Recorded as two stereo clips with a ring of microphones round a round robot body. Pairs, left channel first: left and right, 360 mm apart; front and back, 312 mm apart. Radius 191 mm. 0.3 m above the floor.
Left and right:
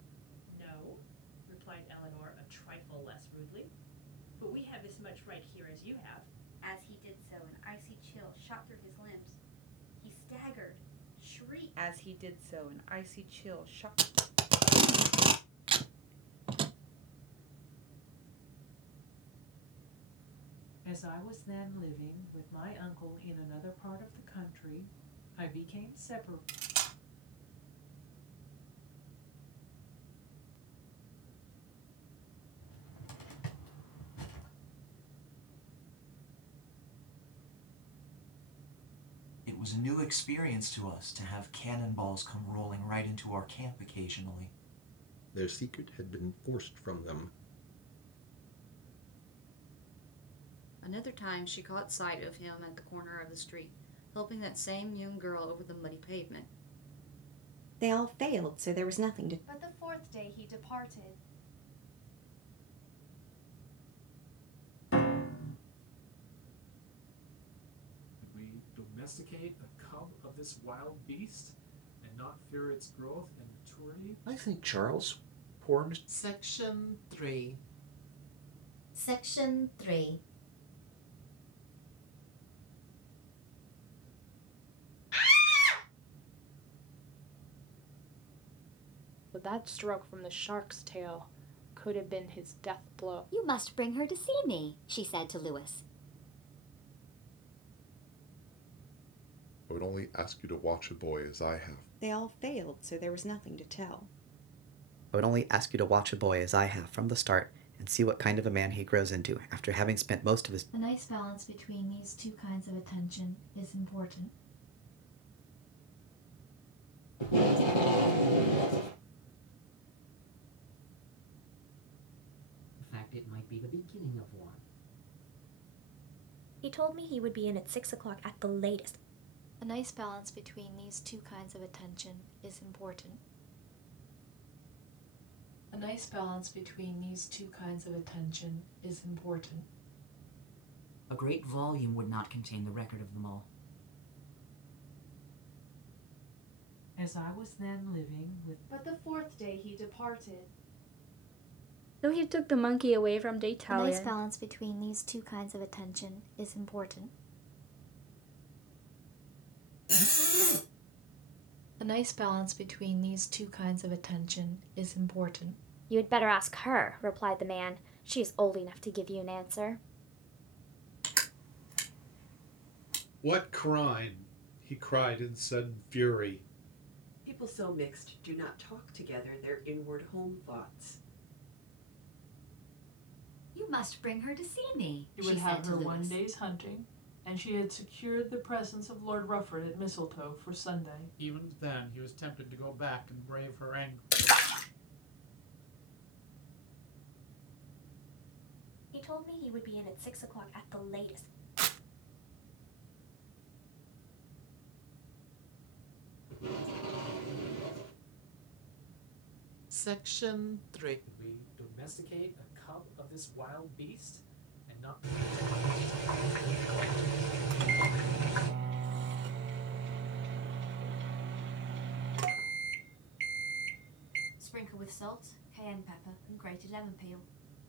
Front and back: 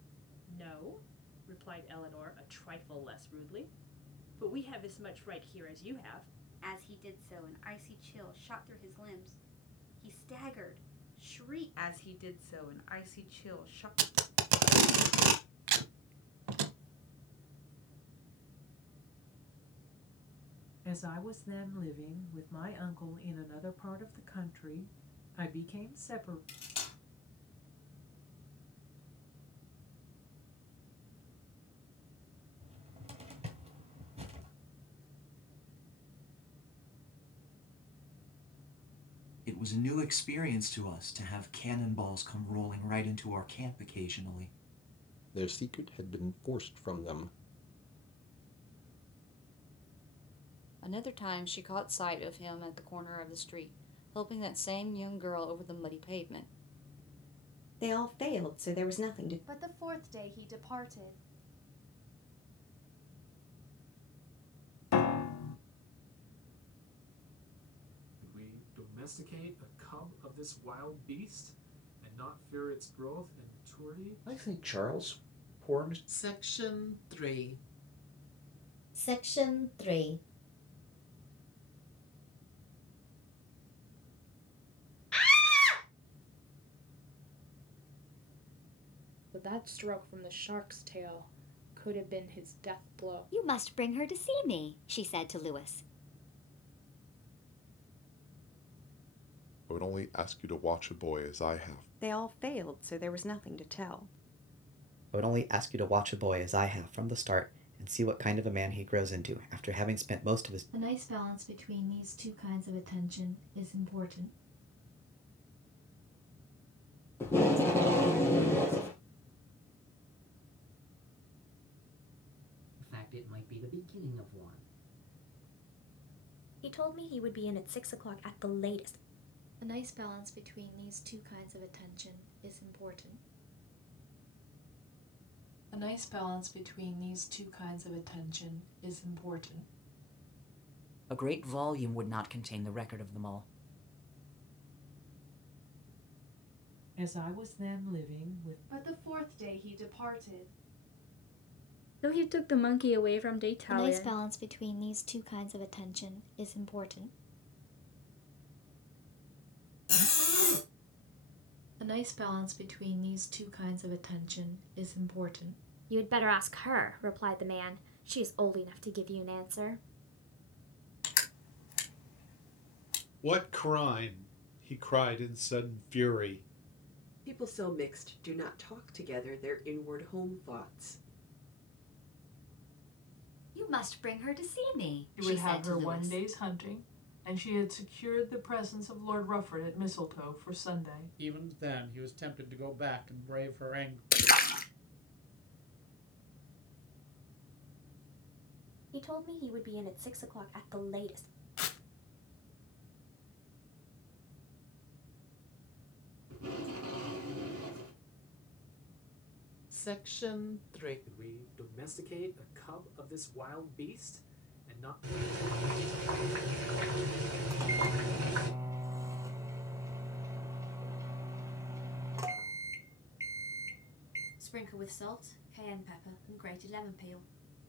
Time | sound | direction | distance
0.5 | a woman speaking | 90° left | 3.5 m
6.6 | a woman speaking | 90° left | 4.5 m
11.8 | a woman speaking | 25° right | 1.7 m
14.0 | tape being pulled | 165° right | 0.8 m
20.9 | a woman speaking | 85° left | 4 m
26.5 | cutlery clinking | 75° right | 1.5 m
32.6 | a cupboard door | 110° left | 2.5 m
39.5 | a man speaking | 60° left | 3.5 m
45.3 | a man speaking | 65° left | 1.2 m
50.8 | a woman speaking | 60° left | 1.3 m
57.8 | a woman speaking | 50° right | 1.6 m
59.5 | a woman speaking | 100° left | 2.5 m
64.9 | a piano | 35° left | 1.1 m
68.2 | a man speaking | 145° left | 4 m
74.3 | a man speaking | 95° right | 1.6 m
76.1 | a woman speaking | 55° left | 3.5 m
79.0 | a woman speaking | 65° left | 1.9 m
85.1 | a scream | 85° left | 5 m
89.3 | a woman speaking | 175° right | 1.2 m
93.3 | a woman speaking | 35° left | 1.0 m
99.7 | a man speaking | 50° left | 1.0 m
102.0 | a woman speaking | 75° left | 0.9 m
105.1 | a man speaking | 130° right | 1.0 m
110.7 | a woman speaking | 140° left | 3 m
117.2 | tape being pulled | 85° left | 3.5 m
122.8 | a man speaking | 145° left | 4.5 m
126.6 | a woman speaking | 40° right | 1.3 m
129.6 | a woman speaking | straight behind | 1.4 m
135.7 | a woman speaking | 80° left | 5 m
141.1 | a man speaking | 90° left | 1.3 m
147.0 | a woman speaking | 115° left | 3.5 m
148.7 | a woman speaking | 160° left | 2.5 m
152.0 | a woman speaking | 5° right | 1.1 m
153.7 | a woman speaking | 20° left | 1.1 m
159.9 | a zipper | 25° left | 2.5 m
161.8 | a woman speaking | 145° right | 1.3 m
165.9 | a woman speaking | 175° left | 1.1 m
171.0 | crushing | 5° left | 3 m
173.2 | a man speaking | 45° left | 1.7 m
177.3 | a woman speaking | 80° left | 4.5 m
183.6 | a woman speaking | 40° left | 3 m
185.2 | a woman speaking | 15° left | 3.5 m
191.2 | a man speaking | 130° left | 1.6 m
194.1 | a splash | 65° left | 1.1 m
198.9 | a woman speaking | 100° left | 3.5 m
201.6 | tearing paper | 45° right | 0.8 m
206.3 | tape being pulled | 140° left | 4.5 m
209.7 | a woman speaking | 85° right | 1.5 m
211.1 | a man speaking | 85° left | 5 m
215.0 | boiling | 140° left | 4.5 m
217.5 | a microwave | 110° right | 0.9 m
224.4 | a woman speaking | 55° left | 3 m